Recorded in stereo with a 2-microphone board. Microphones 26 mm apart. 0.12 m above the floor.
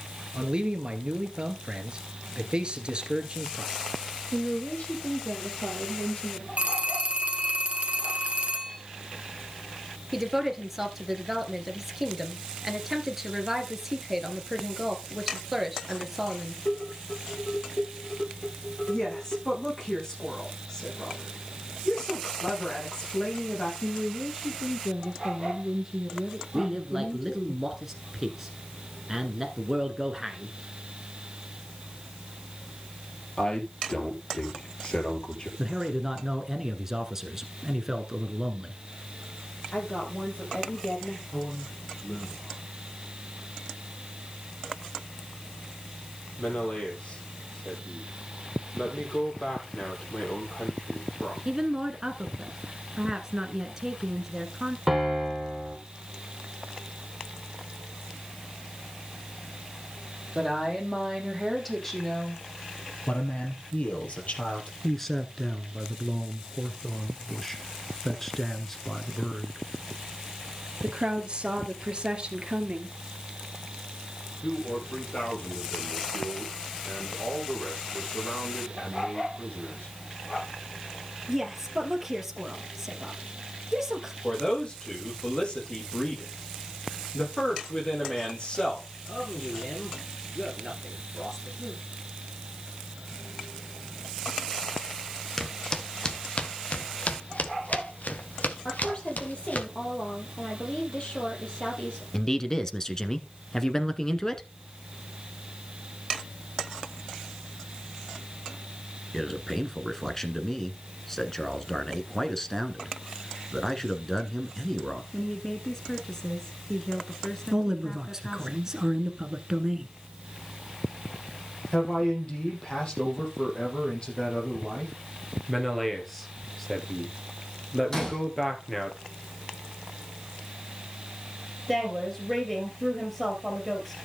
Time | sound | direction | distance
0.3 | a man speaking | 40° right (ahead or behind) | 2.0 m
4.3 | a woman speaking | 60° left (ahead or behind) | 3 m
6.6 | a phone ringing | 55° right (ahead or behind) | 1.8 m
10.1 | a woman speaking | 10° right (ahead or behind) | 2.5 m
16.6 | dishes clattering | 35° left (ahead or behind) | 7.5 m
18.9 | a woman speaking | 25° left (ahead or behind) | 7 m
23.8 | a woman speaking | 10° right (ahead or behind) | 2.5 m
26.5 | a man speaking | 10° right (ahead or behind) | 1.4 m
33.4 | a man speaking | 40° left (ahead or behind) | 3.5 m
35.6 | a man speaking | 20° right (ahead or behind) | 1.4 m
39.7 | a woman speaking | 60° left (ahead or behind) | 4 m
41.3 | a man speaking | 65° left (ahead or behind) | 5.5 m
46.4 | a man speaking | 55° left (ahead or behind) | 4 m
51.5 | a woman speaking | 20° right (ahead or behind) | 1.1 m
54.9 | a piano | 5° right (ahead or behind) | 4 m
60.4 | a woman speaking | 10° left (ahead or behind) | 5 m
63.1 | a man speaking | 60° left (ahead or behind) | 3.5 m
64.8 | a man speaking | 10° left (ahead or behind) | 1.3 m
70.8 | a woman speaking | 35° right (ahead or behind) | 2 m
74.4 | a man speaking | 65° left (ahead or behind) | 4.5 m
81.3 | a woman speaking | 10° right (ahead or behind) | 2.5 m
84.2 | a man speaking | 35° left (ahead or behind) | 6.5 m
89.1 | a man speaking | 5° left (ahead or behind) | 8.5 m
95.4 | footsteps | 15° left (ahead or behind) | 2.0 m
98.7 | a woman speaking | 45° left (ahead or behind) | 4.5 m
102.1 | a man speaking | 20° left (ahead or behind) | 1.1 m
109.1 | a man speaking | 10° left (ahead or behind) | 1.1 m
115.1 | a woman speaking | 20° left (ahead or behind) | 1.4 m
117.5 | a man speaking | 20° right (ahead or behind) | 1.1 m
121.7 | a man speaking | 35° left (ahead or behind) | 4.5 m
125.5 | a man speaking | 5° left (ahead or behind) | 2.5 m
127.9 | a gunshot | 20° left (ahead or behind) | 4 m
131.7 | a woman speaking | 10° left (ahead or behind) | 2.5 m